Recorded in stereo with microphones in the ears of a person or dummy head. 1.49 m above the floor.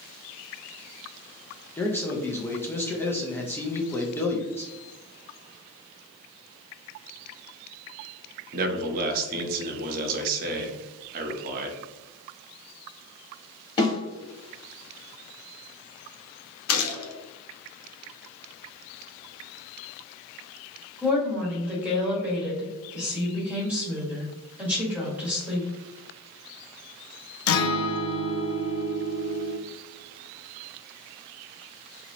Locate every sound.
1.8 s a man speaking: 5° left (ahead or behind), 0.6 m
8.5 s a man speaking: 40° right (ahead or behind), 0.8 m
13.8 s a snare drum: 25° left (ahead or behind), 1.7 m
16.7 s a gunshot: 85° left, 0.6 m
21.0 s a woman speaking: 10° right (ahead or behind), 1.1 m
27.5 s a guitar: 80° left, 0.6 m